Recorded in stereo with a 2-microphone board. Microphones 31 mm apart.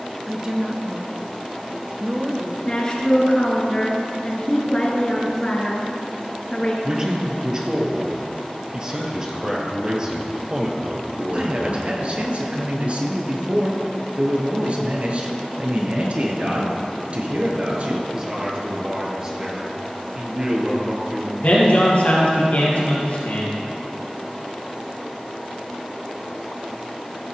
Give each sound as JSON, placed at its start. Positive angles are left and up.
{"t": 0.3, "sound": "a woman speaking", "side_deg": -25, "distance_m": 1.2}
{"t": 2.6, "sound": "a woman speaking", "side_deg": 30, "distance_m": 1.5}
{"t": 6.8, "sound": "a man speaking", "side_deg": -25, "distance_m": 1.9}
{"t": 11.3, "sound": "a man speaking", "side_deg": -45, "distance_m": 2.0}
{"t": 18.1, "sound": "a man speaking", "side_deg": -25, "distance_m": 2.5}
{"t": 21.4, "sound": "a man speaking", "side_deg": 60, "distance_m": 3.0}